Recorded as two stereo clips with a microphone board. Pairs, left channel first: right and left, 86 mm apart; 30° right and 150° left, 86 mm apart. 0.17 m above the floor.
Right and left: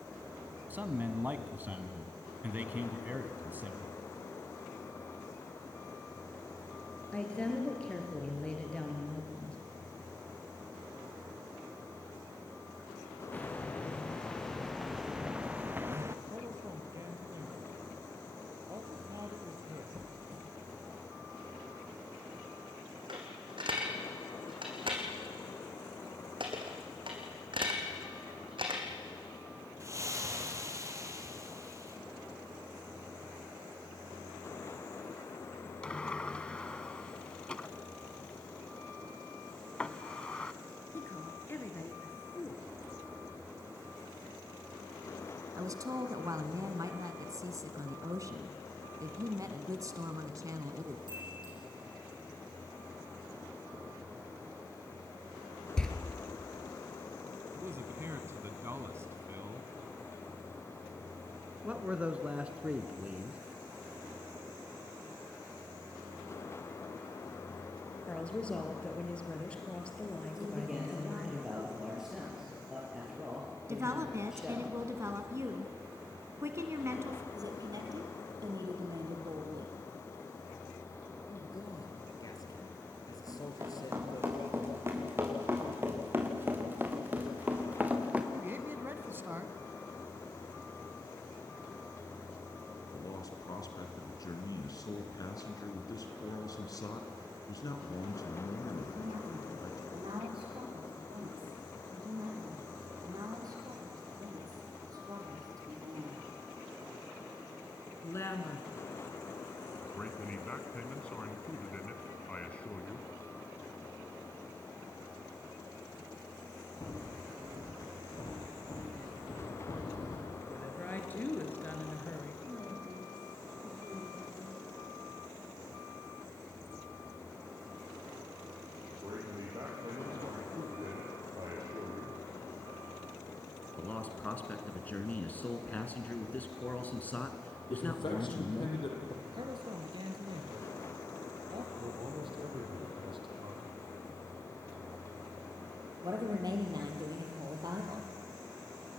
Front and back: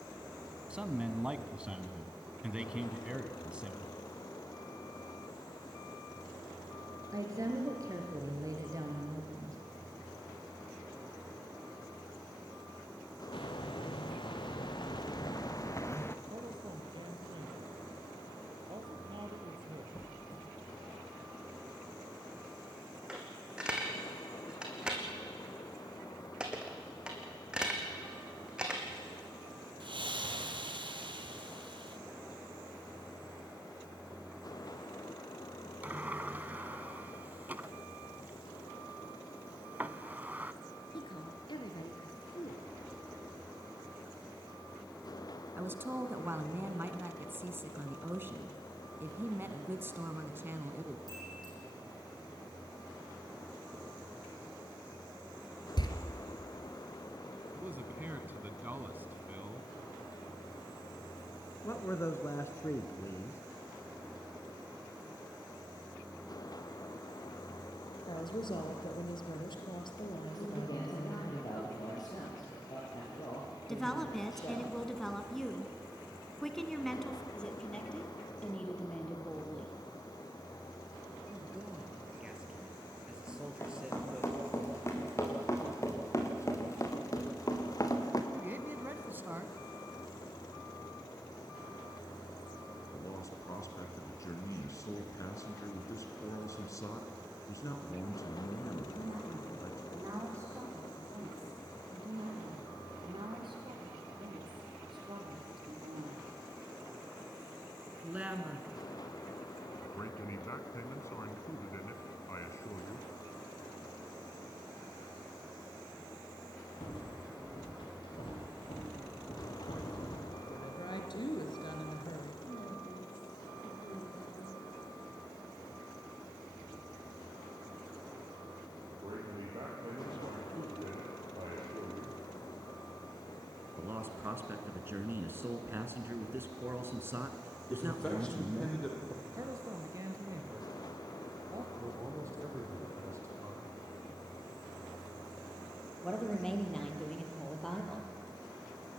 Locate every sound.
0.7 s a man speaking: 100° left, 1.1 m
7.1 s a woman speaking: 165° right, 3.5 m
13.3 s footsteps: 20° right, 3 m; by 16.2 s 35° left, 1.4 m
16.3 s a man speaking: 140° left, 3 m
19.9 s a squeak: 25° left, 3.5 m
23.1 s a dropped coin: 70° left, 3.5 m
29.8 s a splash: 145° left, 1.6 m
35.8 s a sliding door: 160° right, 0.8 m
40.9 s a woman speaking: 30° right, 2.5 m
45.6 s a woman speaking: 105° left, 1.5 m
51.1 s a chime: 115° left, 8.5 m
55.8 s a door slam: 10° right, 2.5 m
57.5 s a man speaking: 110° left, 1.4 m
61.6 s a man speaking: 20° left, 1.7 m
68.1 s a woman speaking: 15° right, 3 m
70.3 s a man speaking: 5° left, 4 m
73.7 s a woman speaking: 55° left, 1.5 m
77.3 s a woman speaking: 50° left, 3.5 m
81.3 s a man speaking: 130° right, 3 m
83.3 s running footsteps: 30° left, 6.5 m; by 88.2 s 15° left, 3 m
88.3 s a man speaking: 120° left, 1.2 m
92.9 s a man speaking: 65° right, 2.5 m
98.8 s a woman speaking: 95° left, 7 m
101.9 s a woman speaking: 135° left, 6 m
108.0 s a woman speaking: 140° right, 2.5 m
109.8 s a man speaking: 25° right, 1.3 m
116.8 s a rattle: 45° right, 10 m
120.5 s a woman speaking: 25° right, 3 m
122.5 s a woman speaking: 15° right, 8.5 m
128.9 s a man speaking: 130° left, 5.5 m
133.8 s a man speaking: 155° right, 2 m
137.7 s a man speaking: 110° right, 5 m
139.3 s a man speaking: 105° left, 2.5 m
141.8 s a man speaking: 95° left, 4.5 m
146.0 s a woman speaking: 50° left, 4 m